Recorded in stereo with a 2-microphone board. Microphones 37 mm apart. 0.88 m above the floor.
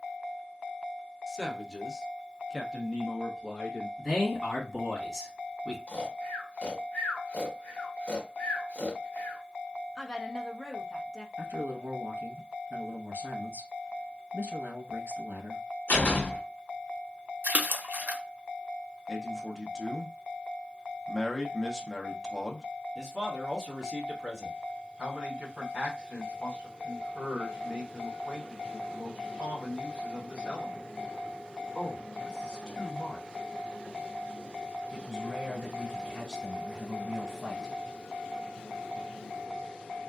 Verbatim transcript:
Savages, Captain Nemo replied, and they are boys. We... I've had another row of that death. After a little more walking and a little more silence, Mister Lowell breaks the ladder. eighteen forty-two. Married Miss Mary Todd. His father also received a present. How many different accents must have concurred to make him acquainted with the most common uses of this element? Oh, this is too much. It was rare that we could catch them or have a real fight.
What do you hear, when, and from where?
1.3 s a man speaking: centre (ahead or behind), 0.8 m; by 3.9 s 15° left (ahead or behind), 1.1 m
4.0 s a man speaking: centre (ahead or behind), 1.9 m
5.9 s snoring: 45° left (ahead or behind), 1.0 m
10.0 s a woman speaking: 10° left (ahead or behind), 0.7 m
11.4 s a man speaking: 75° right (ahead or behind), 0.8 m
15.9 s a door slam: 45° left (ahead or behind), 1.2 m
17.4 s a splash: 50° right (ahead or behind), 0.6 m
19.1 s a man speaking: 5° left (ahead or behind), 0.7 m
22.9 s a man speaking: 5° left (ahead or behind), 1.8 m
25.0 s a man speaking: 35° right (ahead or behind), 1.4 m
31.8 s a man speaking: 5° right (ahead or behind), 1.7 m
34.9 s a man speaking: centre (ahead or behind), 1.1 m